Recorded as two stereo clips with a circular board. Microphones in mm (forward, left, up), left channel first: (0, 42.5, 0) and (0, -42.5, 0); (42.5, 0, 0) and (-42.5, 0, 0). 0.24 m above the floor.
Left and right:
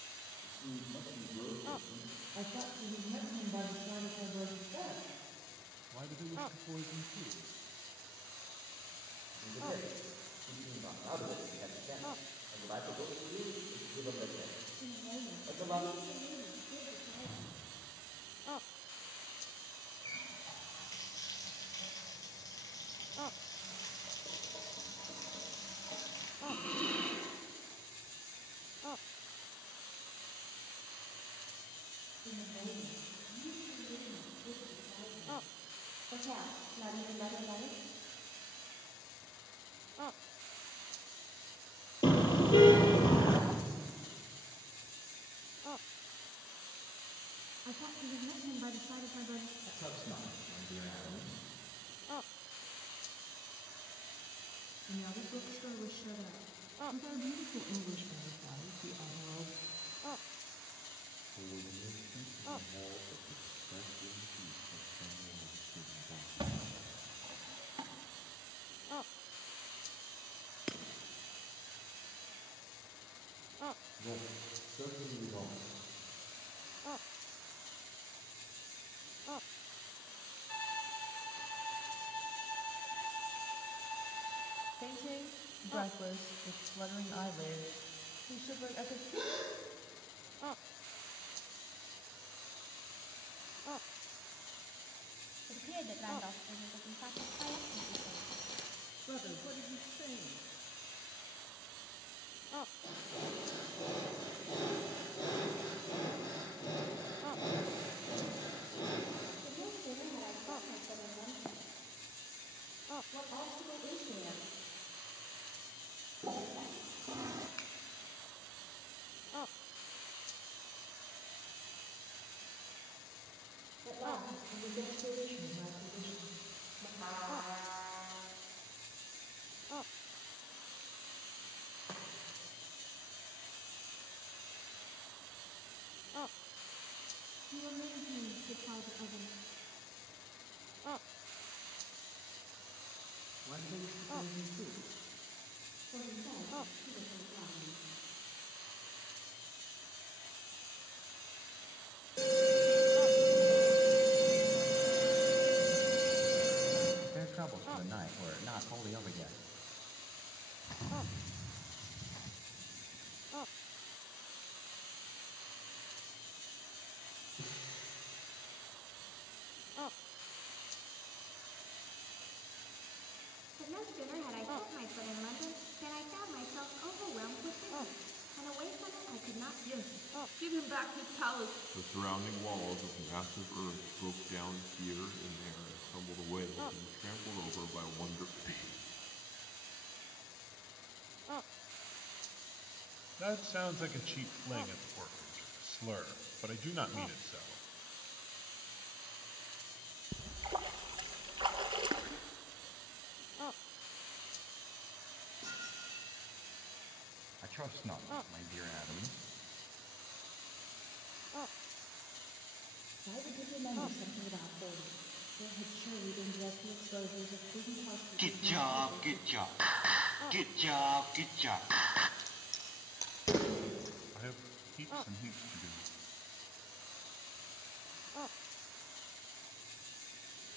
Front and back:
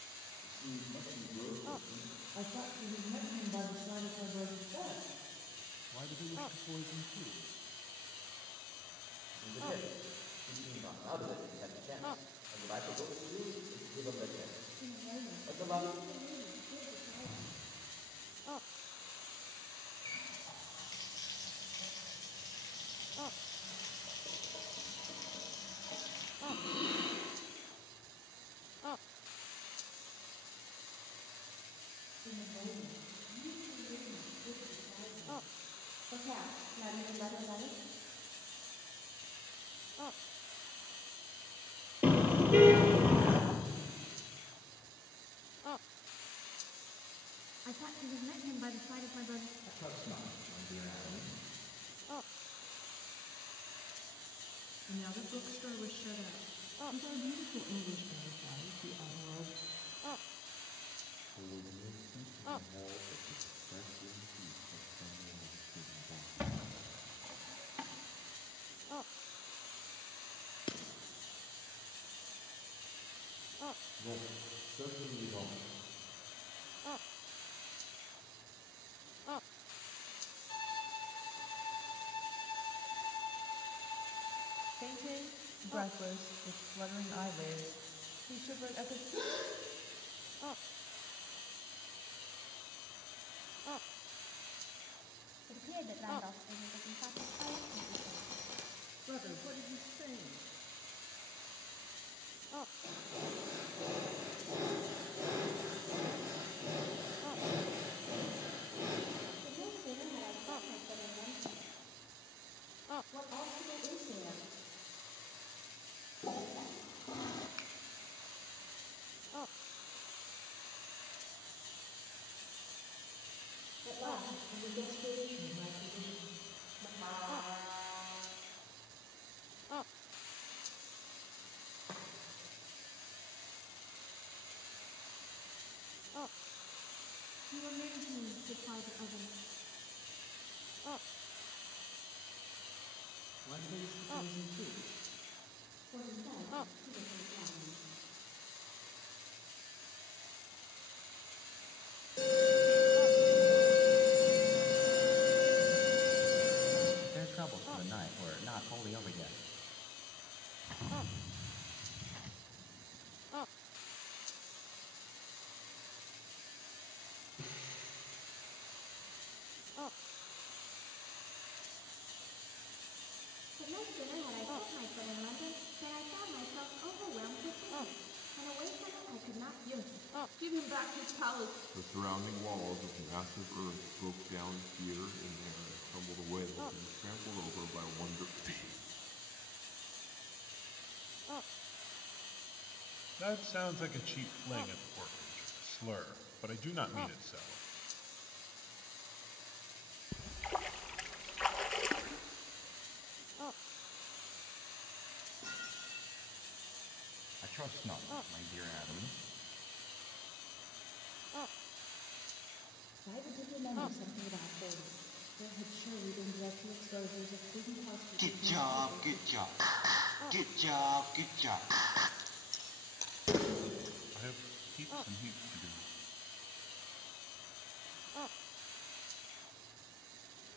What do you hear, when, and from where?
0.4 s a man speaking: 40° left, 7 m
2.4 s a woman speaking: 150° right, 7.5 m
5.9 s a man speaking: 55° right, 1.4 m
9.3 s a man speaking: 135° right, 9 m
14.8 s a woman speaking: 145° left, 4.5 m
17.1 s a whoosh: 35° left, 2.5 m
20.0 s a running tap: 45° left, 3.5 m
26.4 s dishes clattering: 20° left, 5 m
32.2 s a woman speaking: 80° left, 9 m
36.1 s a woman speaking: 170° right, 7.5 m
42.0 s a car horn: 110° left, 3.5 m
47.6 s a woman speaking: 120° right, 3 m
49.6 s a man speaking: 50° left, 7 m
54.9 s a woman speaking: 75° left, 3 m
56.9 s a woman speaking: 150° right, 2 m
59.5 s a chime: 145° right, 9.5 m
61.4 s a man speaking: 50° left, 3.5 m
66.4 s a thud: 125° right, 3.5 m
70.7 s breaking glass: straight ahead, 2 m
74.0 s a man speaking: 120° left, 8 m
80.5 s a violin: 20° left, 2 m
84.8 s a woman speaking: 125° left, 1.2 m
89.1 s a gasp: 175° right, 7 m
95.5 s a woman speaking: 175° right, 1.5 m
97.2 s dripping: 115° left, 3.5 m
99.1 s a man speaking: 130° left, 3 m
102.8 s breathing: 125° left, 7 m
109.4 s a woman speaking: 130° left, 5 m
111.5 s running footsteps: 160° left, 2.5 m
113.1 s a woman speaking: 75° left, 7 m
116.2 s a toilet flushing: 40° right, 1.7 m
117.6 s a finger snap: 135° left, 2.5 m
123.8 s a woman speaking: 155° right, 7 m
127.0 s a trumpet: 175° left, 7.5 m
131.9 s chopping: 155° left, 6.5 m
137.5 s a woman speaking: 115° right, 2.5 m
143.4 s a man speaking: 15° left, 2.5 m
145.9 s a woman speaking: 150° left, 8 m
152.2 s an alarm: 40° left, 5 m
157.0 s a man speaking: 80° right, 1.6 m
160.6 s an explosion: 110° left, 1.0 m
167.4 s breathing: 110° left, 3.5 m
173.6 s a woman speaking: 170° right, 3 m
179.7 s a woman speaking: 170° right, 3 m
181.7 s a man speaking: 155° left, 1.8 m
188.4 s whispering: 120° left, 1.8 m
193.2 s a man speaking: 45° right, 0.9 m
200.1 s a splash: 85° right, 1.4 m
205.4 s dishes clattering: 135° right, 7.5 m
207.4 s a man speaking: 135° right, 1.5 m
213.1 s a woman speaking: 45° left, 4 m
218.2 s singing: 160° right, 0.9 m
222.2 s a crack: 135° left, 5 m
224.2 s a man speaking: 140° left, 1.2 m